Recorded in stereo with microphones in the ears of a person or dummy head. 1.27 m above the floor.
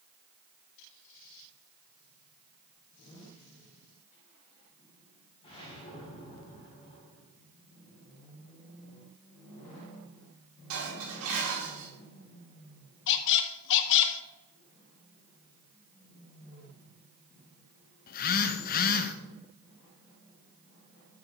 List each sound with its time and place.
5.4 s a whoosh: 35° left (ahead or behind), 3.5 m
10.7 s dishes clattering: 85° right, 2.5 m
13.1 s a squeak: 70° left (ahead or behind), 0.7 m
18.1 s a phone buzzing: 45° left (ahead or behind), 0.5 m